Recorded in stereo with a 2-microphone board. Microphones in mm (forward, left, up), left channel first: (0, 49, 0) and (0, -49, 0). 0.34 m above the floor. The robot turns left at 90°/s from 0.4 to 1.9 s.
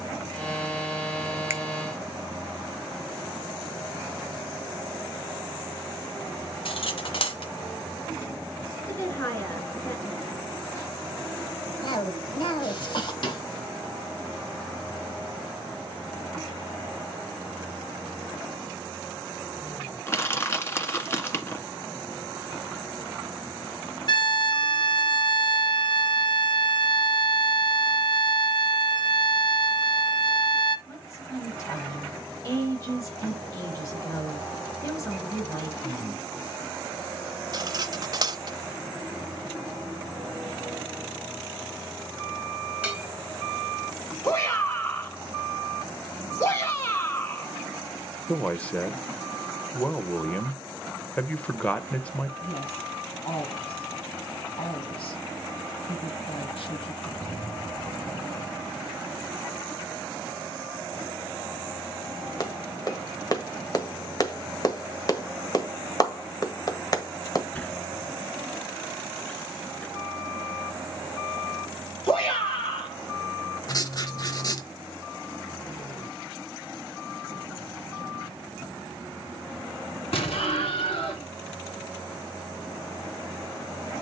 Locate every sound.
1.5 s a finger snap: 25° right (ahead or behind), 1.7 m; by 1.6 s 15° right (ahead or behind), 1.7 m
6.7 s cutlery clinking: 65° left (ahead or behind), 1.3 m
8.8 s a woman speaking: 30° left (ahead or behind), 5 m
11.8 s a cough: 50° left (ahead or behind), 2.5 m
13.2 s a snare drum: 50° left (ahead or behind), 2.5 m
20.1 s crushing: 25° left (ahead or behind), 1.3 m
24.1 s a violin: 50° left (ahead or behind), 0.6 m
30.9 s a woman speaking: 30° left (ahead or behind), 3.5 m
37.5 s cutlery clinking: 45° right (ahead or behind), 0.9 m
42.8 s a bell: 15° right (ahead or behind), 1.2 m
44.2 s a shout: 30° left (ahead or behind), 2.5 m
48.3 s a man speaking: 15° left (ahead or behind), 0.9 m
52.4 s a woman speaking: 65° left (ahead or behind), 2.5 m
57.0 s a squeak: 15° left (ahead or behind), 2 m
62.4 s a clap: 40° left (ahead or behind), 1.6 m
67.5 s a sliding door: 15° left (ahead or behind), 2 m
72.1 s a shout: 55° left (ahead or behind), 5 m
73.7 s writing: 40° left (ahead or behind), 1.0 m
80.1 s an explosion: 75° left (ahead or behind), 3 m